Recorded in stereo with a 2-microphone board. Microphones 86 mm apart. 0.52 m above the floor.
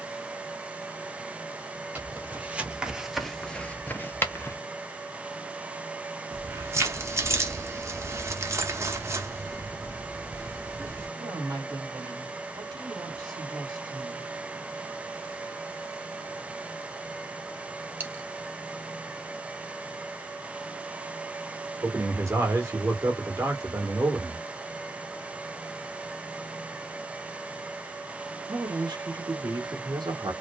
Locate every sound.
1.9 s footsteps: 20° right (ahead or behind), 0.9 m; by 4.6 s 25° left (ahead or behind), 0.7 m
6.3 s keys jangling: 30° right (ahead or behind), 0.6 m
11.2 s a woman speaking: 45° right (ahead or behind), 1.7 m
18.0 s a dropped coin: 20° right (ahead or behind), 0.8 m
21.8 s a man speaking: 30° right (ahead or behind), 1.2 m
28.5 s a man speaking: 50° right (ahead or behind), 1.1 m